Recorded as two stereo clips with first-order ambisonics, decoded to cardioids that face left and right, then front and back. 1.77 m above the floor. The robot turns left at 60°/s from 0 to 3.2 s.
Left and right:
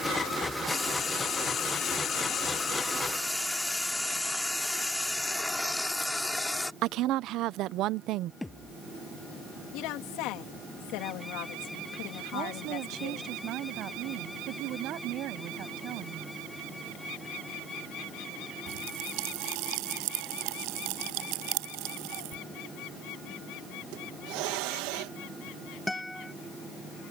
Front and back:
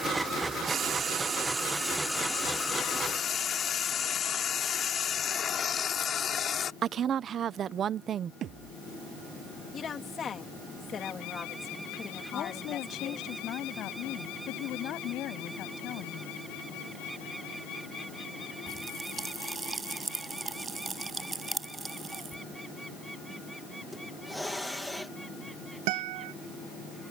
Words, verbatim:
I cannot have that one thing. You don't say, said Ellen Robinson, putting a hard investigation. Horace may have changed his mind about me, but he would not marry without telling me.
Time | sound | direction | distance
0.7 | frying | 160° left | ?
6.8 | a woman speaking | 120° right | ?
8.4 | a thud | 170° left | ?
9.7 | a woman speaking | 65° left | ?
12.3 | a woman speaking | 45° right | ?
18.7 | a pop | 100° right | ?
23.9 | a hiss | 85° right | ?
25.9 | a guitar | 175° left | ?